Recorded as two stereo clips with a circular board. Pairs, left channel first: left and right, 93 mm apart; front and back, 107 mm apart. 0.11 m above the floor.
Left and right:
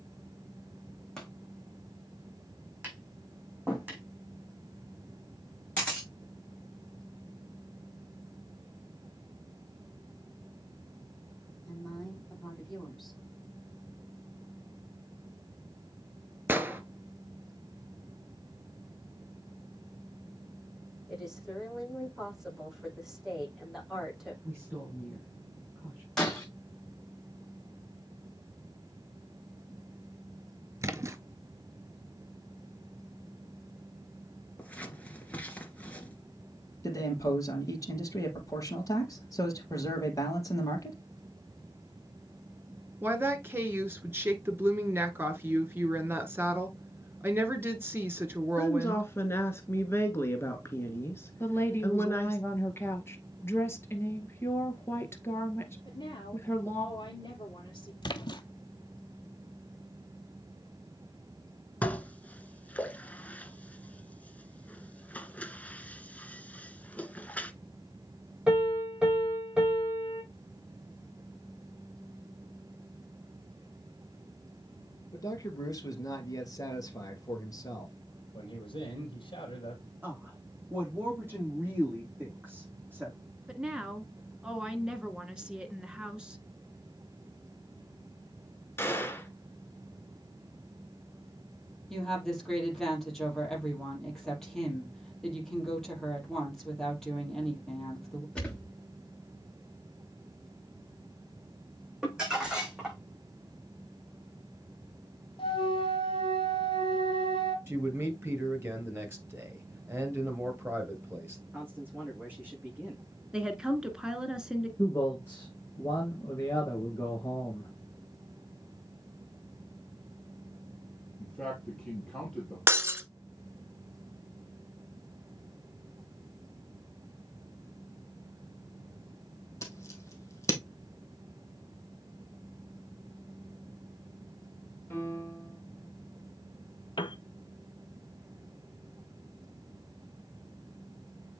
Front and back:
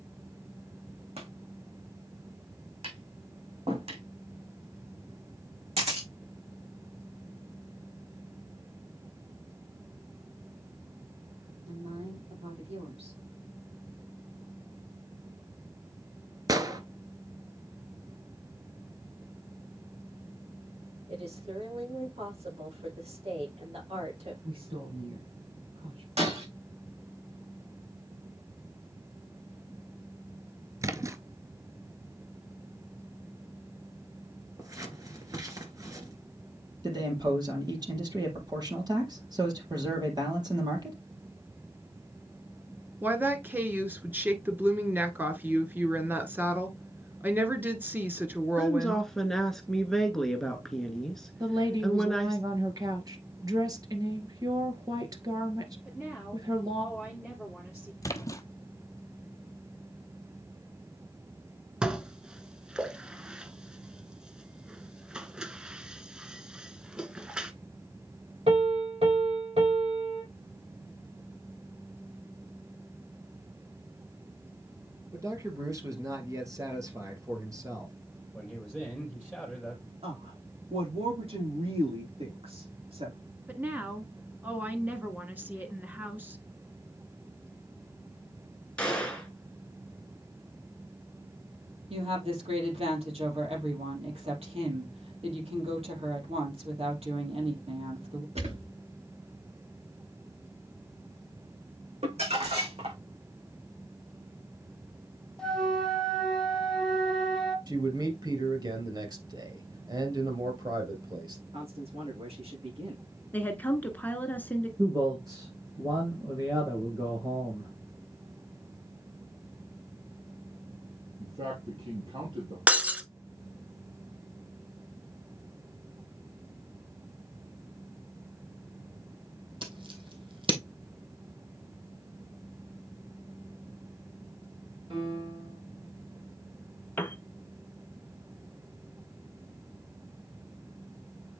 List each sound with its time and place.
1.2 s a pop: 170° left, 3.5 m
2.8 s tapping: 160° right, 4.5 m
5.8 s a camera shutter: 165° left, 4.5 m
11.7 s a woman speaking: straight behind, 4.5 m
16.5 s an explosion: 145° right, 0.8 m
21.1 s a woman speaking: 175° right, 6 m
24.4 s a woman speaking: 155° right, 4 m
26.2 s breaking glass: 175° left, 4.5 m
30.8 s a splash: 130° right, 0.6 m
34.6 s scissors: 155° left, 2 m
36.8 s a man speaking: 135° left, 3.5 m
43.0 s a woman speaking: 125° right, 1.3 m
48.6 s a woman speaking: 85° left, 1.2 m
51.4 s a woman speaking: 140° left, 1.9 m
55.9 s a woman speaking: 100° left, 2.5 m
58.0 s a splash: 60° left, 0.8 m
61.8 s dishes clattering: 115° left, 0.7 m
68.5 s a piano: 165° right, 4 m
75.1 s a man speaking: 130° left, 2.5 m
78.3 s a man speaking: 95° left, 3 m
80.0 s a woman speaking: 155° right, 6.5 m
83.5 s a woman speaking: 150° right, 1.2 m
88.8 s a gunshot: 70° left, 1.9 m
91.9 s a woman speaking: 175° left, 4 m
98.3 s a thud: 170° left, 7 m
102.0 s crumpling: 170° right, 4.5 m
105.4 s a flute: 85° left, 1.4 m
107.7 s a man speaking: 145° right, 2 m
111.5 s a man speaking: 160° right, 6.5 m
113.3 s a woman speaking: 30° right, 1.3 m
114.8 s a man speaking: 145° left, 2.5 m
121.2 s a man speaking: 170° left, 2.5 m
122.7 s breaking glass: 120° right, 0.7 m
129.6 s scissors: 145° left, 2 m
134.9 s a piano: 155° left, 4.5 m
137.0 s a piano: 70° left, 0.5 m